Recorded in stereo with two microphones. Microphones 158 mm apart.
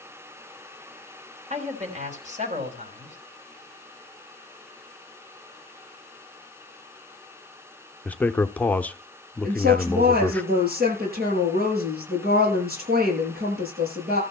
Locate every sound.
1.5 s a man speaking: 50° right (ahead or behind), 3 m
8.1 s a man speaking: 10° left (ahead or behind), 0.7 m
9.4 s a woman speaking: 80° right, 8.5 m